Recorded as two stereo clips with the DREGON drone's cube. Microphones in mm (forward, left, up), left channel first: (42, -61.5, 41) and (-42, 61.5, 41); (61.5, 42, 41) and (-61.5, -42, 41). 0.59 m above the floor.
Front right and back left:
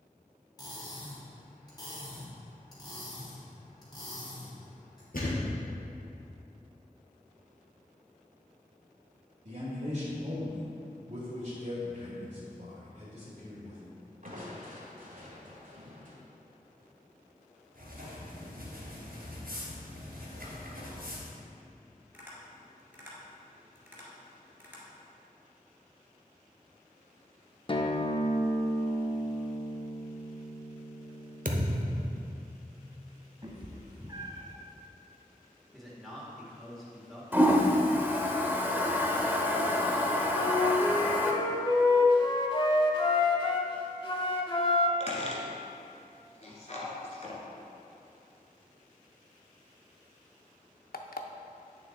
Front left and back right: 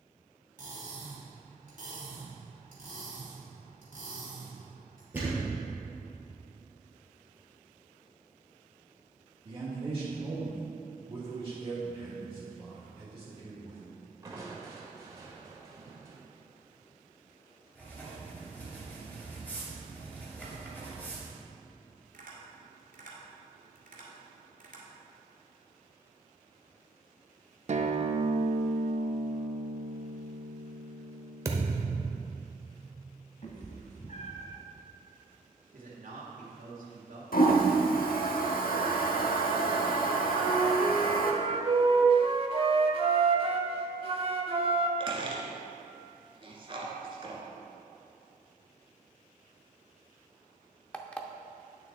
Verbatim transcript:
The ammunition only with which Edward had been supplied had disappeared with him. Is it not because he thought?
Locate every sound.
0.6 s cutlery clinking: 120° right, 3 m
5.1 s a thud: 70° right, 3 m
9.4 s a man speaking: 155° left, 1.5 m
14.2 s crushing: 150° left, 1.5 m
17.8 s writing: 115° left, 2.5 m
22.1 s tapping: 160° right, 1.8 m
27.7 s a guitar: 110° right, 0.6 m
31.4 s a thud: 145° left, 0.9 m
33.4 s a cat meowing: 65° left, 1.1 m
35.7 s a man speaking: 145° right, 2.0 m
37.3 s a toilet flushing: 45° left, 0.8 m
40.3 s a flute: 105° right, 0.6 m
45.0 s a squeak: 95° right, 1.4 m
50.9 s an alarm clock: 50° right, 0.6 m